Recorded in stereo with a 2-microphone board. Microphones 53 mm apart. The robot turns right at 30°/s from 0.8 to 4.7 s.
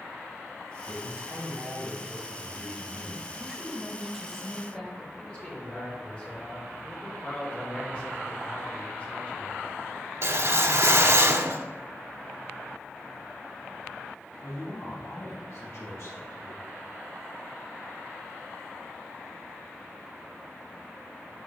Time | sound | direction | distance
0.9 | a man speaking | 125° right | 3 m
3.4 | a woman speaking | 25° right | 1.8 m
5.2 | a man speaking | 25° left (ahead or behind) | 2 m
10.2 | a whoosh | 60° right (ahead or behind) | 0.6 m
14.4 | a woman speaking | 70° left (ahead or behind) | 3.5 m